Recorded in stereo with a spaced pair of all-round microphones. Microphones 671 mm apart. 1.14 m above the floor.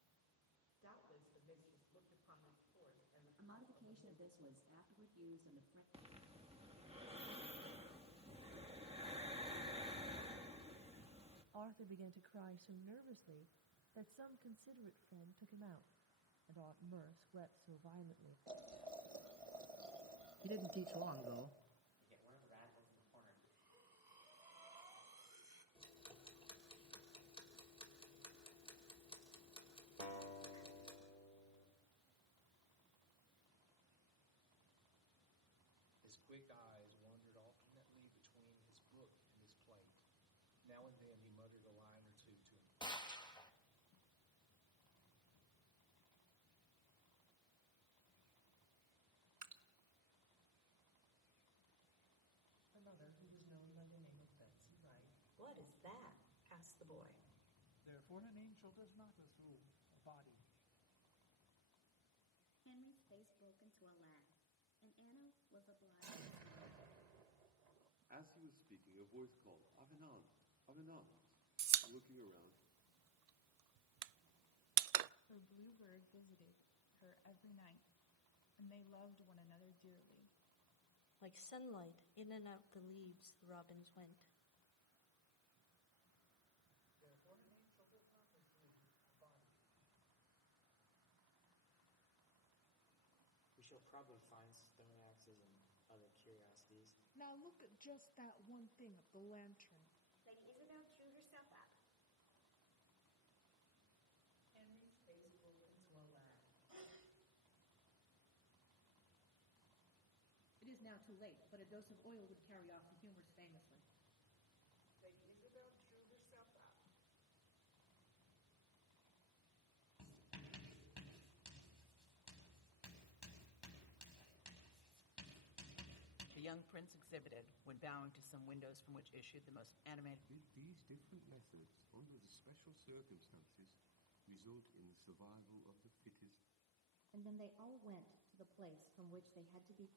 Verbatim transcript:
Doubtless the mistress looked upon the report and the... A modification of this was afterward used on the French... Arthur began to cry so nervously that some considerate friend took him out, and Aunt Merce wept so violently. He didn't teach long, though. You get one of the rattles in the corner. His quick eyes wandered alternately between his book and his plate. Now and then he muttered a line or two to him. Another who was known by the name of Betsy Wright. What is that? Asked the boy. Therefore an angel does not assume a body. Henry's face broke into a laugh, and Anna was obliged to smile. As he was speaking, a voice called, Avenant, Avenant. Looking around, her bluebird visited her every night, and they loved one another dearly. Like sunlight, in and out the leaves, the robins went. Therefore, an angel does not assume a body. We shall probably find stone axes and other curiosities. Now look at just that one thing of the lantern. Lady Isabel drew herself up. Henry's face broke into a laugh. It is now too late, but a dose of oil would carry off the humors famously. Lady Isabel drew herself up. The young prince exhibited when bowing to some windows from which issued the most animated... These different methods, under the special circumstances, result in the survival of the fittest. And then they all went to the place from which they had to be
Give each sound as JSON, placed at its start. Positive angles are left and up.
{"t": 0.8, "sound": "a woman speaking", "side_deg": 20, "distance_m": 5.0}
{"t": 3.4, "sound": "a woman speaking", "side_deg": -20, "distance_m": 2.5}
{"t": 5.9, "sound": "breathing", "side_deg": -10, "distance_m": 2.0}
{"t": 11.5, "sound": "a woman speaking", "side_deg": -45, "distance_m": 0.6}
{"t": 18.5, "sound": "boiling", "side_deg": -50, "distance_m": 1.7}
{"t": 20.4, "sound": "a man speaking", "side_deg": -20, "distance_m": 1.0}
{"t": 22.0, "sound": "a man speaking", "side_deg": -65, "distance_m": 8.5}
{"t": 23.4, "sound": "breathing", "side_deg": -35, "distance_m": 2.5}
{"t": 25.8, "sound": "ticking", "side_deg": 10, "distance_m": 4.5}
{"t": 30.0, "sound": "a guitar", "side_deg": -85, "distance_m": 3.5}
{"t": 36.0, "sound": "a man speaking", "side_deg": -70, "distance_m": 2.5}
{"t": 42.8, "sound": "a gunshot", "side_deg": 5, "distance_m": 1.9}
{"t": 49.4, "sound": "dripping", "side_deg": -70, "distance_m": 1.5}
{"t": 52.7, "sound": "a woman speaking", "side_deg": -40, "distance_m": 4.5}
{"t": 55.4, "sound": "a woman speaking", "side_deg": -85, "distance_m": 3.5}
{"t": 57.9, "sound": "a man speaking", "side_deg": 45, "distance_m": 0.9}
{"t": 62.6, "sound": "a woman speaking", "side_deg": 20, "distance_m": 2.0}
{"t": 66.0, "sound": "an explosion", "side_deg": -80, "distance_m": 1.4}
{"t": 68.1, "sound": "a man speaking", "side_deg": -15, "distance_m": 2.5}
{"t": 71.6, "sound": "a pop", "side_deg": -70, "distance_m": 0.5}
{"t": 75.3, "sound": "a woman speaking", "side_deg": 75, "distance_m": 1.3}
{"t": 81.2, "sound": "a woman speaking", "side_deg": 55, "distance_m": 1.1}
{"t": 87.0, "sound": "a man speaking", "side_deg": -80, "distance_m": 5.5}
{"t": 93.6, "sound": "a man speaking", "side_deg": 10, "distance_m": 4.5}
{"t": 97.2, "sound": "a woman speaking", "side_deg": 15, "distance_m": 1.2}
{"t": 100.2, "sound": "a woman speaking", "side_deg": -70, "distance_m": 4.5}
{"t": 104.5, "sound": "a woman speaking", "side_deg": -75, "distance_m": 8.5}
{"t": 106.7, "sound": "a sneeze", "side_deg": -60, "distance_m": 9.0}
{"t": 110.6, "sound": "a woman speaking", "side_deg": 15, "distance_m": 2.0}
{"t": 115.0, "sound": "a woman speaking", "side_deg": -75, "distance_m": 5.0}
{"t": 120.0, "sound": "writing", "side_deg": 35, "distance_m": 7.5}
{"t": 126.3, "sound": "a woman speaking", "side_deg": 55, "distance_m": 0.8}
{"t": 130.3, "sound": "a man speaking", "side_deg": -30, "distance_m": 1.1}
{"t": 137.1, "sound": "a woman speaking", "side_deg": -70, "distance_m": 1.9}